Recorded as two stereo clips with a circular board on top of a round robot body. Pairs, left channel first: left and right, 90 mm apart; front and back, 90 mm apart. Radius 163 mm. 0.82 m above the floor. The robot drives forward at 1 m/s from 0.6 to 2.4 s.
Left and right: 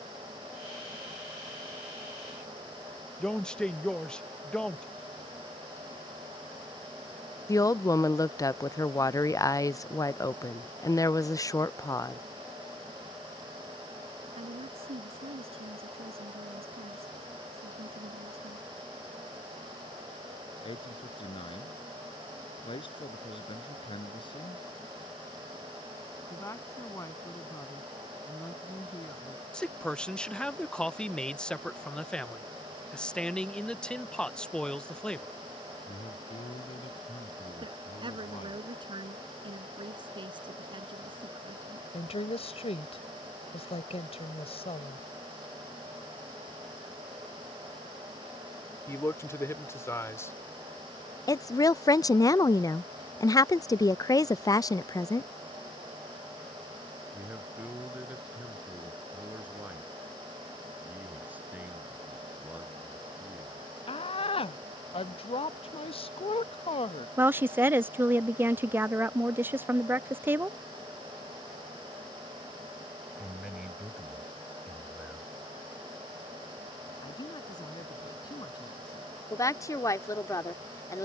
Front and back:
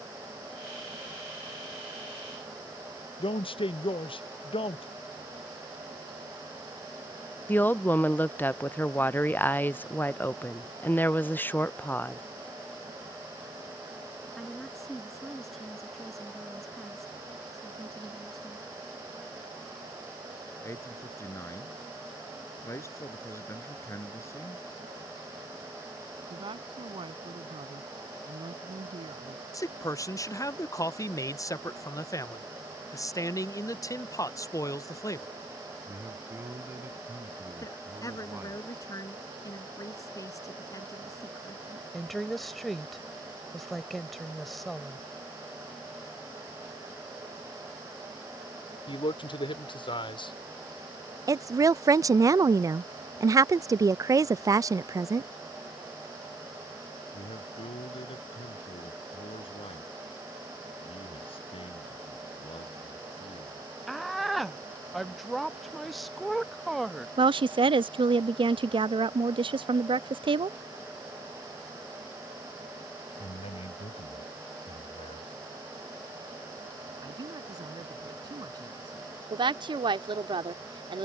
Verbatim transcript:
Don't stain yours. Don't. The old woman looked up with her watery eyes wide open, and there was a short pause. I do not see the slightest chance of tracing Baron's past, so I continue by his name. eighteen fifty-nine. Placed for the presidential candidacy. Go back to your wife, little brother, and write to me here. Sick persons should have their coffee made separate from the family, as standing in the tin pot spoils the flavor. You have floated a country. But ever the road returned in a brief space to the edge of the thick country. Entering a street is like entering a cellar. He looked into the hypnotist's eyes. It's real French enamel, you know, and happens to be a craze of fashion at present. You have builded a temple of colored light. You have stained blood and fear. Ah! I've dropped my scorecard. Well, she said as Julia began to gather up more dishes from the breakfast table. And many good ones in there. I do not desire to pay too much emphasis. Go back to your wife, little brother.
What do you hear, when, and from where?
3.2 s a man speaking: 10° left
7.5 s a woman speaking: 60° left
14.4 s a woman speaking: 90° right
20.6 s a man speaking: 60° left
26.3 s a woman speaking: 150° left
29.5 s a man speaking: 15° left
35.9 s a man speaking: 115° left
37.6 s a woman speaking: 55° right
41.9 s a woman speaking: 90° left
48.9 s a man speaking: 25° left
51.3 s a woman speaking: 135° left
57.1 s a man speaking: 15° right
63.9 s a woman speaking: 90° left
67.2 s a woman speaking: 160° right
73.2 s a man speaking: 5° right
77.0 s a man speaking: 135° left
79.3 s a woman speaking: 145° left